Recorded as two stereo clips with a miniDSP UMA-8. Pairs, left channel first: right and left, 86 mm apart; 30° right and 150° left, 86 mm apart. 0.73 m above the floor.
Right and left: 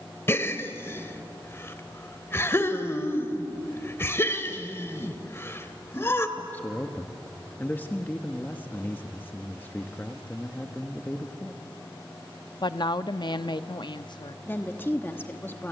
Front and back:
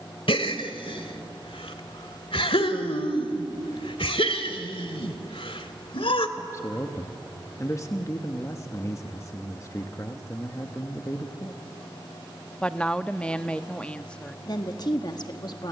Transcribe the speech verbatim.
And there seemed even less uneasiness in the street crowds than there had been the day before. But now the man made no answer. Then the tea basket was brought.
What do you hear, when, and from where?
0.3 s a gasp: 30° right, 1.4 m
6.4 s a man speaking: 35° right, 1.3 m
12.6 s a woman speaking: 105° right, 0.7 m
14.5 s a woman speaking: 30° right, 1.2 m